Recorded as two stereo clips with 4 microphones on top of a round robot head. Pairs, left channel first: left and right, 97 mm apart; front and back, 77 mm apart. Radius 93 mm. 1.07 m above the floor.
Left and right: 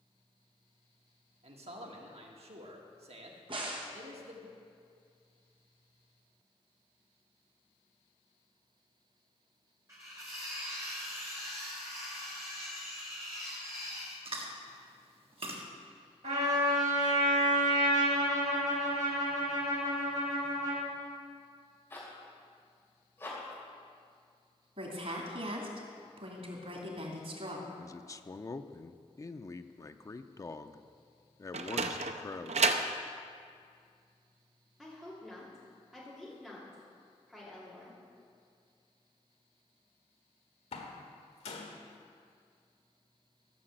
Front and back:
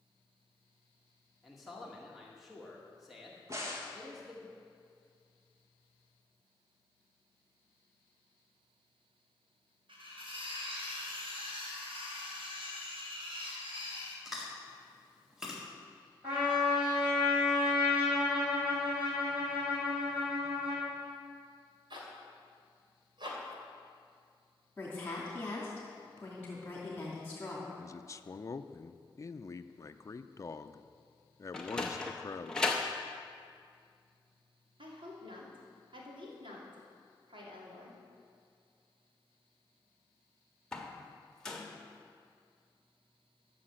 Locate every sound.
1.4 s a man speaking: 90° right, 1.8 m
3.5 s a crack: 125° right, 1.4 m
9.9 s cutlery clinking: 160° right, 2 m
14.2 s chewing: 95° right, 1.8 m
16.2 s a trumpet: 105° right, 3 m
21.9 s a zipper: 160° left, 2.5 m
24.8 s a woman speaking: 75° right, 2.5 m
27.8 s a man speaking: 40° left, 0.6 m
31.5 s a sliding door: 80° right, 0.5 m
34.8 s a woman speaking: straight behind, 2.5 m
40.7 s a door slam: 85° left, 1.5 m